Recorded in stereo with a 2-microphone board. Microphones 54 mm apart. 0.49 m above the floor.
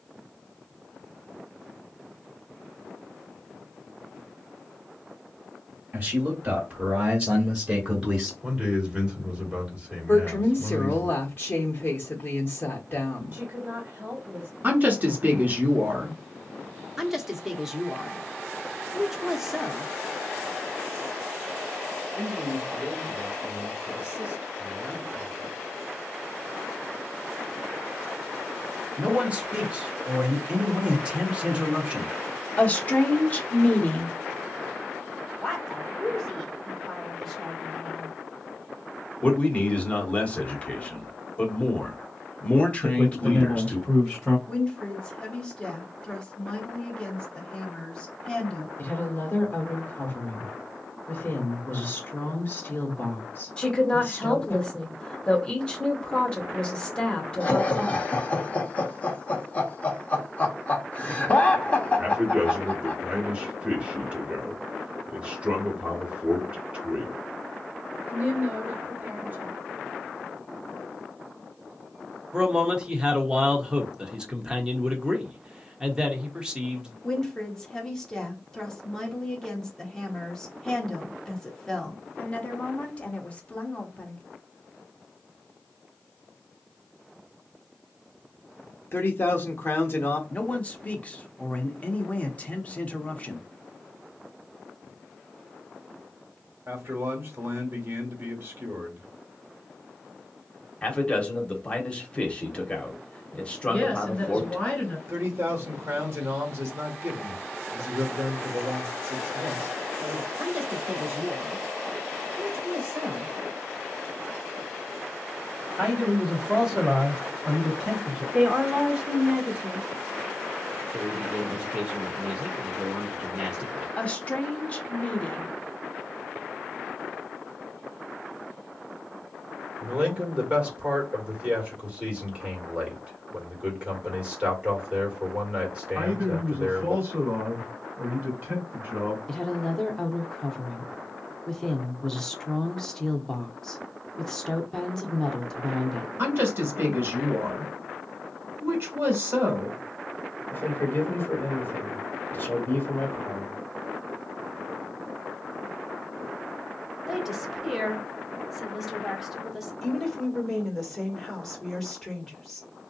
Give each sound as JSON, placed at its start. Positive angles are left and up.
{"t": 5.9, "sound": "a man speaking", "side_deg": -35, "distance_m": 1.8}
{"t": 8.4, "sound": "a man speaking", "side_deg": -20, "distance_m": 1.8}
{"t": 10.1, "sound": "a woman speaking", "side_deg": 40, "distance_m": 0.8}
{"t": 13.3, "sound": "a woman speaking", "side_deg": -35, "distance_m": 2.0}
{"t": 14.6, "sound": "a woman speaking", "side_deg": -35, "distance_m": 1.0}
{"t": 17.0, "sound": "a woman speaking", "side_deg": -10, "distance_m": 0.7}
{"t": 22.1, "sound": "a man speaking", "side_deg": -30, "distance_m": 1.1}
{"t": 29.0, "sound": "a man speaking", "side_deg": -25, "distance_m": 1.1}
{"t": 32.6, "sound": "a woman speaking", "side_deg": 30, "distance_m": 0.8}
{"t": 35.4, "sound": "a woman speaking", "side_deg": 5, "distance_m": 1.8}
{"t": 39.2, "sound": "a man speaking", "side_deg": 25, "distance_m": 0.9}
{"t": 42.8, "sound": "a man speaking", "side_deg": 5, "distance_m": 1.3}
{"t": 44.5, "sound": "a woman speaking", "side_deg": 15, "distance_m": 1.2}
{"t": 48.8, "sound": "a woman speaking", "side_deg": 35, "distance_m": 1.5}
{"t": 53.6, "sound": "a woman speaking", "side_deg": 20, "distance_m": 1.0}
{"t": 57.4, "sound": "laughter", "side_deg": 25, "distance_m": 1.1}
{"t": 62.0, "sound": "a man speaking", "side_deg": -25, "distance_m": 1.2}
{"t": 68.1, "sound": "a woman speaking", "side_deg": -40, "distance_m": 1.7}
{"t": 72.3, "sound": "a man speaking", "side_deg": -15, "distance_m": 0.8}
{"t": 77.0, "sound": "a woman speaking", "side_deg": 10, "distance_m": 1.2}
{"t": 82.2, "sound": "a woman speaking", "side_deg": 25, "distance_m": 1.1}
{"t": 88.9, "sound": "a man speaking", "side_deg": 45, "distance_m": 0.9}
{"t": 90.3, "sound": "a man speaking", "side_deg": 25, "distance_m": 0.8}
{"t": 96.7, "sound": "a man speaking", "side_deg": -50, "distance_m": 1.2}
{"t": 100.8, "sound": "a man speaking", "side_deg": 20, "distance_m": 0.9}
{"t": 103.7, "sound": "a woman speaking", "side_deg": 20, "distance_m": 2.0}
{"t": 105.1, "sound": "a man speaking", "side_deg": -55, "distance_m": 1.1}
{"t": 110.4, "sound": "a woman speaking", "side_deg": -50, "distance_m": 1.1}
{"t": 115.8, "sound": "a man speaking", "side_deg": -10, "distance_m": 1.3}
{"t": 118.3, "sound": "a woman speaking", "side_deg": -35, "distance_m": 1.0}
{"t": 120.9, "sound": "a man speaking", "side_deg": -20, "distance_m": 0.8}
{"t": 124.0, "sound": "a woman speaking", "side_deg": 25, "distance_m": 0.9}
{"t": 129.8, "sound": "a man speaking", "side_deg": -25, "distance_m": 1.8}
{"t": 135.9, "sound": "a man speaking", "side_deg": -45, "distance_m": 1.8}
{"t": 139.3, "sound": "a woman speaking", "side_deg": 10, "distance_m": 0.7}
{"t": 146.2, "sound": "a woman speaking", "side_deg": -50, "distance_m": 1.4}
{"t": 150.5, "sound": "a man speaking", "side_deg": 40, "distance_m": 1.3}
{"t": 157.1, "sound": "a woman speaking", "side_deg": -10, "distance_m": 1.0}
{"t": 159.8, "sound": "a woman speaking", "side_deg": 5, "distance_m": 1.8}